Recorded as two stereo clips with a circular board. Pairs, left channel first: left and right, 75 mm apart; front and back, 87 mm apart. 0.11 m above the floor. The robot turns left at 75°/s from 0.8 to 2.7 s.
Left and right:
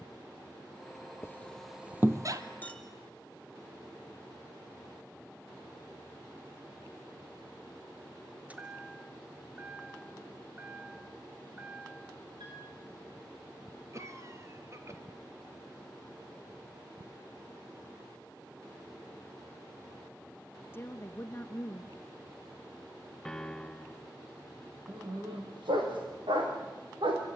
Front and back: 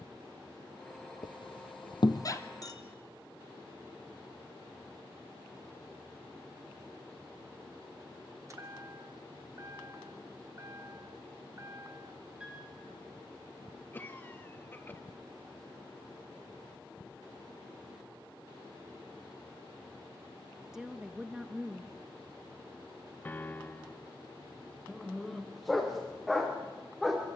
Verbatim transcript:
Still, they would not move.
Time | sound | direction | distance
1.2 | a squeak | 35° left | 1.4 m
2.6 | a clink | 30° left | 1.5 m
8.5 | a chime | 150° right | 2 m
12.4 | a piano | 100° right | 8.5 m
13.9 | a cough | 60° right | 2 m
20.7 | a woman speaking | 105° left | 1.4 m
23.2 | a piano | 20° left | 0.7 m
24.9 | a dog barking | 90° right | 5 m